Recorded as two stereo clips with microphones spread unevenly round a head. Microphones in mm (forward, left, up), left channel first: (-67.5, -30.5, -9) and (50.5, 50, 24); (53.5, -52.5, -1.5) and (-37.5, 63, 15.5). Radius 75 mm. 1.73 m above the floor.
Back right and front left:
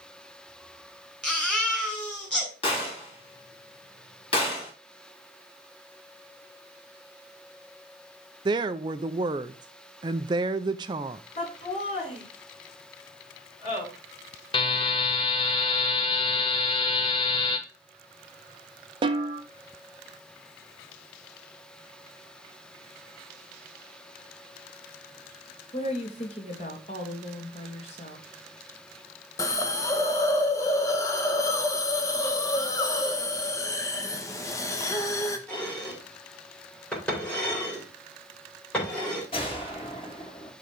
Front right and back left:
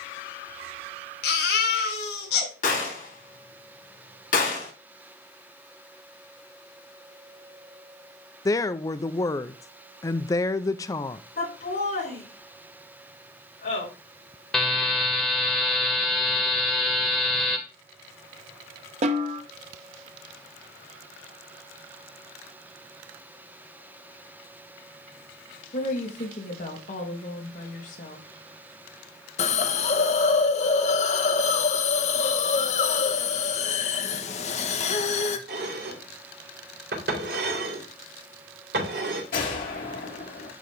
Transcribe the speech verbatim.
There were the words, and there the charm. The boy. Oh. What are you thinking about all alone by yourself?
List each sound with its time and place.
1.2 s a baby crying: 55° right, 3 m
2.6 s a gunshot: 90° right, 4 m
8.4 s a woman speaking: 15° left, 0.5 m
11.4 s laughter: 100° right, 6 m
14.5 s a buzzer: 150° right, 1.5 m
19.0 s a snare drum: 85° left, 1.2 m
25.7 s a woman speaking: 95° right, 3 m
29.4 s a hiss: 70° right, 1.0 m
35.5 s dishes clattering: 130° left, 4 m
39.3 s a gunshot: 90° right, 6 m